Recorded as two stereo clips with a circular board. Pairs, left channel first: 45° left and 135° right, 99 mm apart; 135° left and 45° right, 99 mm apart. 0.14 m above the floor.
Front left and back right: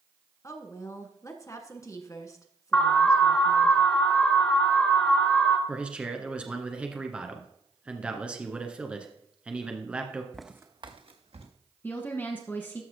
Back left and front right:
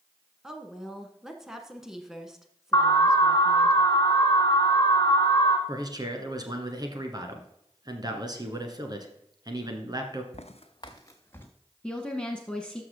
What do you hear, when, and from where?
0.4 s a woman speaking: 40° left, 1.2 m
2.7 s an alarm: 115° left, 1.5 m
5.7 s a man speaking: 60° right, 1.3 m
10.3 s footsteps: 125° left, 0.7 m; by 11.5 s 155° right, 1.7 m
11.8 s a woman speaking: 75° left, 1.0 m